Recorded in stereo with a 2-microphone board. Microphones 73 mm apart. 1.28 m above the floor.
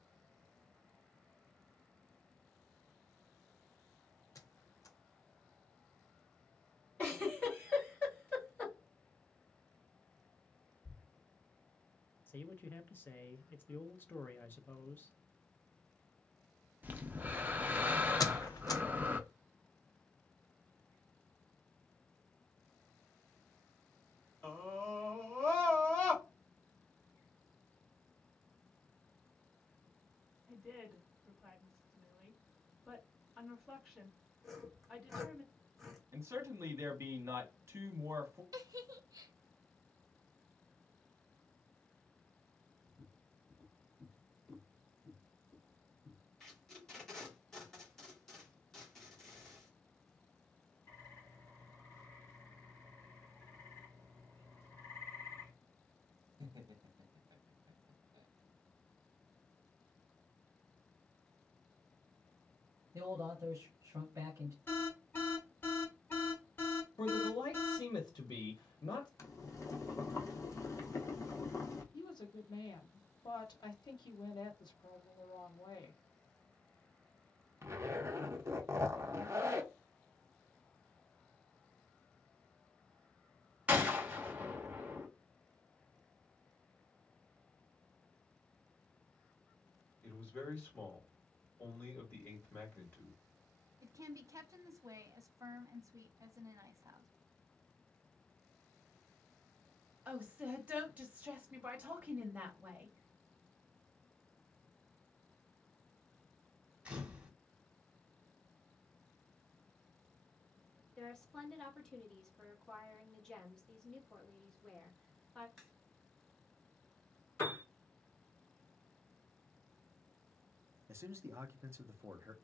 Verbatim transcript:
Say what you have to say. It's the old story, I suppose. Oh! I did, replied Missus Millie, but on reflection, I determined... And certainly there being not two more... The old authors shrunk back into... For the delight seemeth to be not... He was a good man, but I think he went at this problem the wrong way. It was very small, only of the eighth magnitude. It can be kept in this way as firm and sweet as in an ice house. Oh, sir, don't distress me by talking in that way. There are splendid opportunities for acquiring the gems these Newport ladies wear, but... As soon as the occupants of the fort heard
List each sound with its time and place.
4.3 s a squeak: 50° left (ahead or behind), 0.6 m
7.0 s a giggle: 25° left (ahead or behind), 2.5 m
10.8 s a thud: 30° left (ahead or behind), 1.3 m
12.3 s a man speaking: 25° left (ahead or behind), 0.5 m
16.8 s breathing: 25° right (ahead or behind), 0.5 m
18.2 s a squeak: 55° left (ahead or behind), 0.5 m
24.4 s a scream: 20° left (ahead or behind), 2.5 m
30.5 s a woman speaking: 5° left (ahead or behind), 2 m
34.4 s sawing: centre (ahead or behind), 1.1 m
36.1 s a man speaking: 40° right (ahead or behind), 1.1 m
38.5 s a giggle: 55° right (ahead or behind), 0.5 m
42.9 s footsteps: 15° right (ahead or behind), 1.3 m; by 46.2 s 30° left (ahead or behind), 2 m
46.4 s tape being pulled: 5° left (ahead or behind), 1.6 m
50.9 s a bird: 40° left (ahead or behind), 1.4 m
56.4 s laughter: 70° right (ahead or behind), 0.9 m
62.9 s a man speaking: 40° right (ahead or behind), 1.0 m
64.7 s an alarm: 30° left (ahead or behind), 0.9 m
67.0 s a man speaking: 70° left (ahead or behind), 0.9 m
69.2 s boiling: 45° left (ahead or behind), 0.8 m
71.9 s a woman speaking: 80° left, 0.8 m
77.6 s a zipper: 40° right (ahead or behind), 0.7 m
83.7 s a gunshot: 20° right (ahead or behind), 1.1 m
90.0 s a man speaking: 25° left (ahead or behind), 1.9 m
93.8 s a woman speaking: 45° right (ahead or behind), 0.6 m
100.0 s a woman speaking: 20° right (ahead or behind), 1.3 m
106.8 s a camera shutter: 15° right (ahead or behind), 1.1 m
111.0 s a woman speaking: 10° left (ahead or behind), 1.2 m
115.6 s a crack: centre (ahead or behind), 1.8 m
117.4 s a piano: 35° left (ahead or behind), 1.7 m
120.9 s a man speaking: 40° right (ahead or behind), 0.5 m